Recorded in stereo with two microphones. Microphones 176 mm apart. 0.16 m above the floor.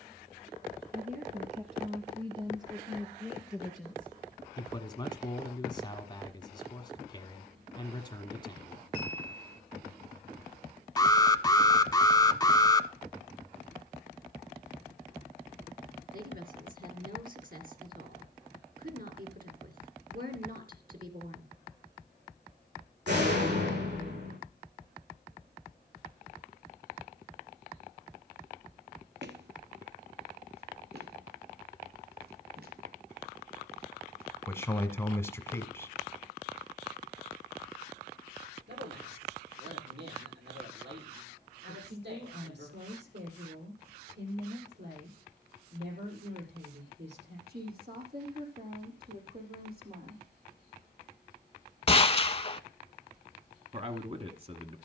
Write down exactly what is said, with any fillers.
I therefore kept home three dens open with great diligence. He put as much wool into his saddlebag as his horse could carry, and returned to town. Lady Russell's had no success at all. Could not be put up with. Were not to be borne. What shall I tell Mister Capes? Never mind. One of men, another of ladies. Abstain on a slow schedule, ten minutes late, never irritated his temper. She softened her frown to a quivering smile. Or I would wit it, said the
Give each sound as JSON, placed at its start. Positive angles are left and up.
{"t": 0.9, "sound": "a woman speaking", "side_deg": -50, "distance_m": 4.0}
{"t": 4.6, "sound": "a man speaking", "side_deg": 25, "distance_m": 1.2}
{"t": 8.9, "sound": "a clink", "side_deg": -80, "distance_m": 7.5}
{"t": 11.0, "sound": "an alarm", "side_deg": 20, "distance_m": 0.7}
{"t": 16.1, "sound": "a woman speaking", "side_deg": -55, "distance_m": 2.5}
{"t": 23.1, "sound": "a door slam", "side_deg": -85, "distance_m": 6.0}
{"t": 29.2, "sound": "footsteps", "side_deg": -85, "distance_m": 1.5}
{"t": 34.5, "sound": "a man speaking", "side_deg": 15, "distance_m": 1.2}
{"t": 38.7, "sound": "a man speaking", "side_deg": -75, "distance_m": 7.0}
{"t": 41.7, "sound": "a woman speaking", "side_deg": -75, "distance_m": 6.5}
{"t": 47.5, "sound": "a woman speaking", "side_deg": -60, "distance_m": 6.0}
{"t": 51.9, "sound": "a gunshot", "side_deg": 35, "distance_m": 0.6}
{"t": 53.7, "sound": "a man speaking", "side_deg": -35, "distance_m": 1.4}